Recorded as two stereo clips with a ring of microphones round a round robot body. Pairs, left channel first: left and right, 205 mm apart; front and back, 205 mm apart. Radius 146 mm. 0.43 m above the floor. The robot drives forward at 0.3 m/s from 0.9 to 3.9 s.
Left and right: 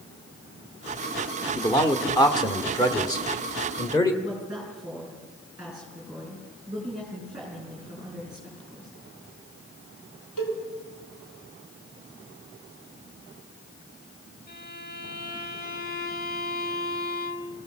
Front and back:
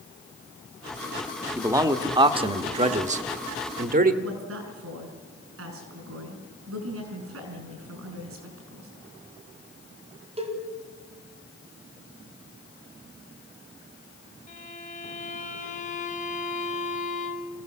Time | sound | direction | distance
1.6 | a man speaking | 120° left | 1.0 m
4.2 | a woman speaking | 175° right | 5.5 m
10.4 | a cowbell | 120° left | 3 m
14.5 | a violin | 50° left | 2.5 m